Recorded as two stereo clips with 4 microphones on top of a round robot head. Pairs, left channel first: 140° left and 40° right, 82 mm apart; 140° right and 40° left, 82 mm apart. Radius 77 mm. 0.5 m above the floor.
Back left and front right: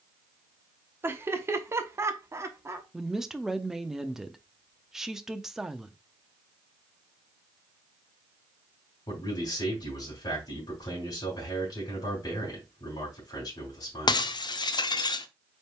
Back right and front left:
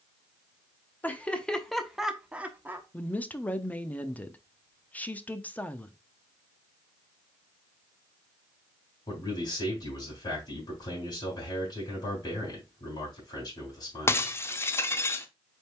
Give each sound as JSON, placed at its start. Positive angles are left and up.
{"t": 1.0, "sound": "laughter", "azimuth_deg": -85, "distance_m": 1.2}
{"t": 2.9, "sound": "a woman speaking", "azimuth_deg": -115, "distance_m": 0.7}
{"t": 9.1, "sound": "a man speaking", "azimuth_deg": -175, "distance_m": 3.0}
{"t": 14.1, "sound": "breaking glass", "azimuth_deg": 165, "distance_m": 0.6}